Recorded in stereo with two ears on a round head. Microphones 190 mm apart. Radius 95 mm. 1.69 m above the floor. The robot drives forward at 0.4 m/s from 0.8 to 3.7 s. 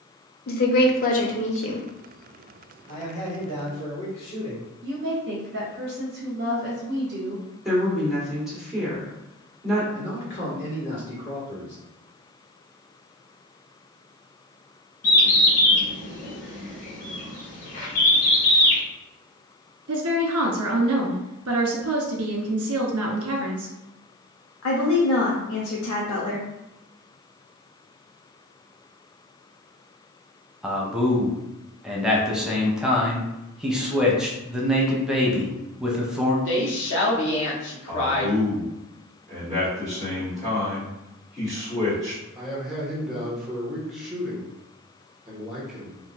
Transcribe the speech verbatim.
It is a great pleasure to meet you. I have had him down for a week's shooting. You may think that persons who love as we do, there will be nothing to fear. Not and not come any nasty croppers. His very haunts are unknown, but are supposed to be in concealed mountain caverns. I believe not, answered Tad Butler. Abu, and at the same time, he switched the naked baby with a thorn. They shall be ants, she cried. Abu, and at the same time, he switched. I have had him down for a week's shooting. I like him.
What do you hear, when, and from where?
0.5 s a woman speaking: 45° left (ahead or behind), 0.6 m; by 1.8 s 30° left (ahead or behind), 0.8 m
2.9 s a man speaking: 35° left (ahead or behind), 1.3 m; by 4.7 s 25° left (ahead or behind), 1.5 m
4.8 s a woman speaking: 50° right (ahead or behind), 0.8 m
7.7 s a woman speaking: 5° right (ahead or behind), 1.6 m
9.9 s a man speaking: 55° left (ahead or behind), 1.6 m
15.0 s a bird: 40° left (ahead or behind), 1.4 m
19.9 s a woman speaking: 75° right (ahead or behind), 1.0 m
24.6 s a woman speaking: 80° left, 0.8 m
30.6 s a man speaking: 5° right (ahead or behind), 0.6 m
36.5 s a woman speaking: 65° left (ahead or behind), 0.9 m
37.9 s a man speaking: centre (ahead or behind), 1.4 m
42.4 s a man speaking: 5° right (ahead or behind), 1.0 m